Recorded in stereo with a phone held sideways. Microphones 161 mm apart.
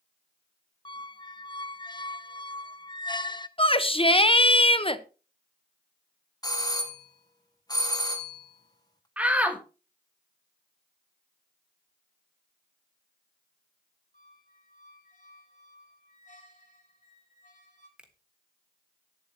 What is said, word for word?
For shame! Ow!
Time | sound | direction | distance
0.8 | a squeak | 30° left (ahead or behind) | 0.5 m
3.6 | a shout | 35° left (ahead or behind) | 0.9 m
6.4 | a doorbell | 25° left (ahead or behind) | 1.3 m
9.2 | a shout | 10° right (ahead or behind) | 1.6 m
14.1 | a squeak | 55° left (ahead or behind) | 3.5 m
18.0 | a finger snap | 5° right (ahead or behind) | 1.3 m